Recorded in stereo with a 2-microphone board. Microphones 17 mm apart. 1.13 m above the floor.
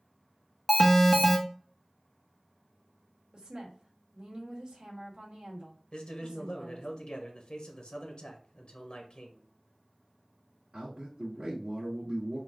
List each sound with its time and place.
0.7 s an alarm: 5° right (ahead or behind), 1.0 m
3.3 s a woman speaking: 75° right (ahead or behind), 1.7 m
5.9 s a man speaking: 60° left (ahead or behind), 1.0 m
10.7 s a man speaking: 75° right (ahead or behind), 1.5 m